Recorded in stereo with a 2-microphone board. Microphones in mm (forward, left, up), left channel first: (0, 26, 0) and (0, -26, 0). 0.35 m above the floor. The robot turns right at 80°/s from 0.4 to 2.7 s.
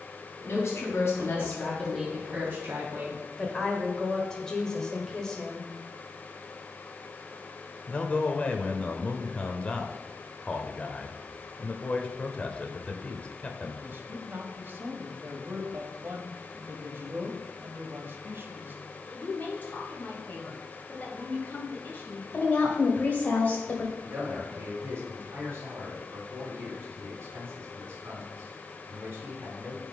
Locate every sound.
0.5 s a woman speaking: 45° left, 3 m; by 3.2 s 135° right, 3 m
3.4 s a woman speaking: 15° left (ahead or behind), 1.5 m
7.9 s a man speaking: 25° left (ahead or behind), 0.9 m
13.8 s a man speaking: 45° right (ahead or behind), 1.3 m
19.1 s a woman speaking: 35° left (ahead or behind), 2 m
22.3 s a woman speaking: 30° left (ahead or behind), 1.3 m
24.0 s a man speaking: 45° right (ahead or behind), 3.5 m